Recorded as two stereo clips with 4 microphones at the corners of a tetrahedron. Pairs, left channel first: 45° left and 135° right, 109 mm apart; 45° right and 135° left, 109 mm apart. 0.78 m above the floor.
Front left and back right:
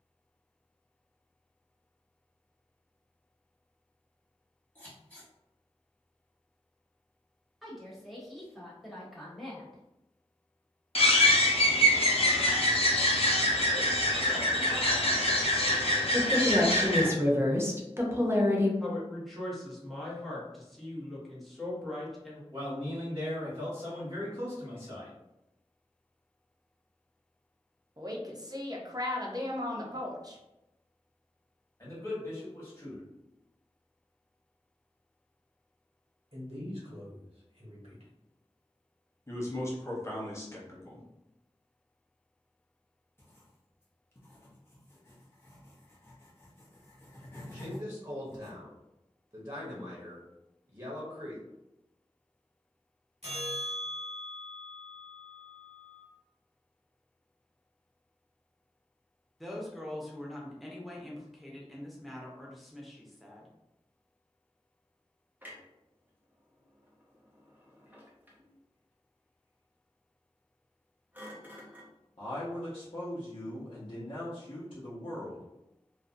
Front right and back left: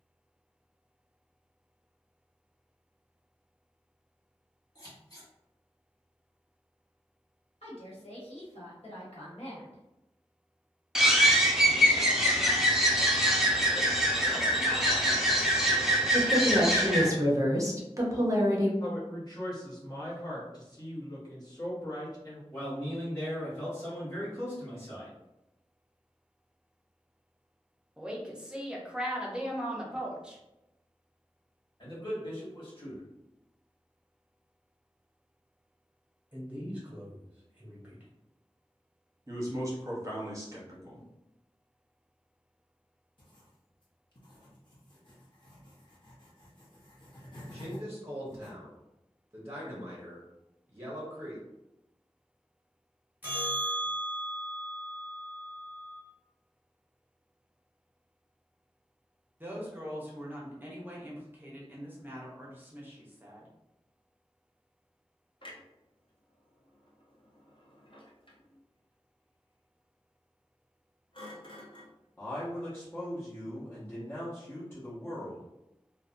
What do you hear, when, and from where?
4.8 s scissors: 20° right, 1.3 m
7.6 s a woman speaking: 45° right, 1.1 m
10.9 s a bird: 50° left, 0.5 m
16.1 s a woman speaking: 170° left, 0.6 m
18.8 s a woman speaking: 45° right, 0.9 m
22.5 s a man speaking: 100° right, 1.4 m
28.0 s a woman speaking: 150° right, 0.5 m
31.8 s a man speaking: 15° right, 1.4 m
36.3 s a man speaking: 150° right, 1.1 m
39.3 s a man speaking: 95° left, 0.8 m
43.2 s writing: 20° right, 0.7 m
47.5 s a man speaking: 175° right, 0.7 m
53.2 s a bell: 150° right, 0.9 m
59.4 s a woman speaking: 135° left, 0.6 m
65.4 s a clunk: 65° right, 0.6 m
72.2 s a man speaking: 15° left, 0.7 m